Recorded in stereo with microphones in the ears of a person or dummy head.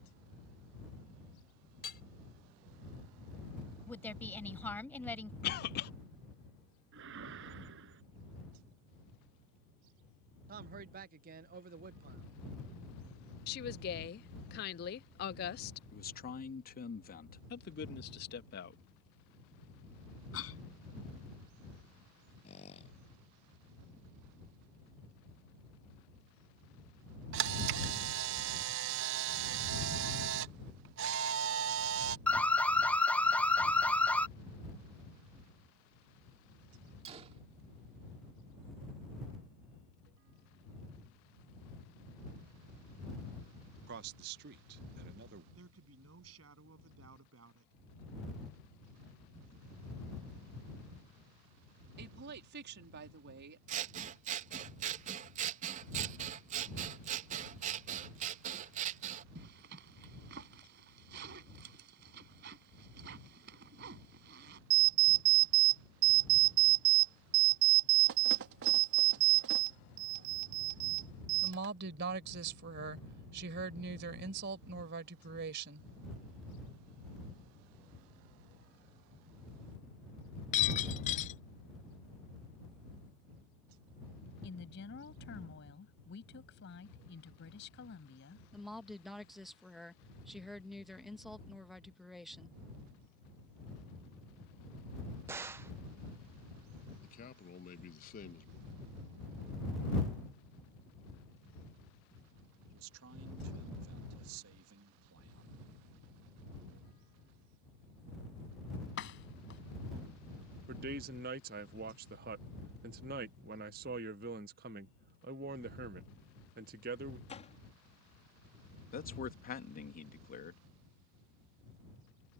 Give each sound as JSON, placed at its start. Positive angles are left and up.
{"t": 1.8, "sound": "hammering", "side_deg": 60}
{"t": 3.9, "sound": "a woman speaking", "side_deg": 10}
{"t": 5.4, "sound": "a cough", "side_deg": 60}
{"t": 6.9, "sound": "a whoosh", "side_deg": -75}
{"t": 10.5, "sound": "a man speaking", "side_deg": -45}
{"t": 13.5, "sound": "a woman speaking", "side_deg": 55}
{"t": 15.9, "sound": "a man speaking", "side_deg": 50}
{"t": 17.5, "sound": "a man speaking", "side_deg": 55}
{"t": 20.3, "sound": "a cough", "side_deg": 75}
{"t": 22.4, "sound": "a squeak", "side_deg": 35}
{"t": 27.3, "sound": "a camera shutter", "side_deg": -70}
{"t": 32.3, "sound": "an alarm", "side_deg": 5}
{"t": 37.0, "sound": "a gunshot", "side_deg": -35}
{"t": 43.9, "sound": "a man speaking", "side_deg": -55}
{"t": 45.5, "sound": "a man speaking", "side_deg": -85}
{"t": 52.0, "sound": "a woman speaking", "side_deg": -60}
{"t": 53.7, "sound": "scissors", "side_deg": -40}
{"t": 59.4, "sound": "a zipper", "side_deg": -60}
{"t": 64.7, "sound": "an alarm clock", "side_deg": -70}
{"t": 71.4, "sound": "a woman speaking", "side_deg": -60}
{"t": 80.5, "sound": "breaking glass", "side_deg": 40}
{"t": 84.4, "sound": "a woman speaking", "side_deg": 65}
{"t": 88.5, "sound": "a woman speaking", "side_deg": 0}
{"t": 95.3, "sound": "a gunshot", "side_deg": -10}
{"t": 97.0, "sound": "a man speaking", "side_deg": 45}
{"t": 102.7, "sound": "a man speaking", "side_deg": -75}
{"t": 109.0, "sound": "a door slam", "side_deg": 65}
{"t": 110.7, "sound": "a man speaking", "side_deg": -45}
{"t": 117.3, "sound": "a door slam", "side_deg": 35}
{"t": 118.9, "sound": "a man speaking", "side_deg": 50}